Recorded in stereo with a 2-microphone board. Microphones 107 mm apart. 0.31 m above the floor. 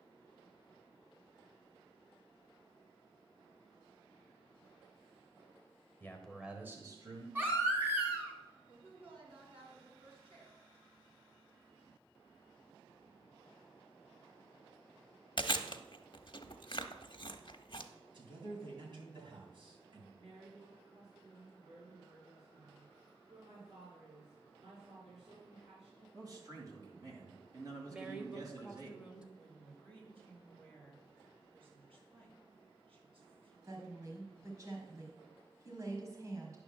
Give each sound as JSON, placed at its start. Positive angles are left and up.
{"t": 6.0, "sound": "a man speaking", "side_deg": 20, "distance_m": 1.0}
{"t": 7.3, "sound": "a baby crying", "side_deg": -20, "distance_m": 1.5}
{"t": 8.7, "sound": "a woman speaking", "side_deg": -65, "distance_m": 3.0}
{"t": 15.4, "sound": "chewing", "side_deg": 55, "distance_m": 0.7}
{"t": 18.1, "sound": "a man speaking", "side_deg": -55, "distance_m": 3.0}
{"t": 20.2, "sound": "a woman speaking", "side_deg": -65, "distance_m": 4.5}
{"t": 26.1, "sound": "a man speaking", "side_deg": -40, "distance_m": 2.0}
{"t": 27.9, "sound": "a woman speaking", "side_deg": -10, "distance_m": 1.1}
{"t": 29.4, "sound": "a woman speaking", "side_deg": -65, "distance_m": 3.5}
{"t": 33.6, "sound": "a woman speaking", "side_deg": -35, "distance_m": 1.6}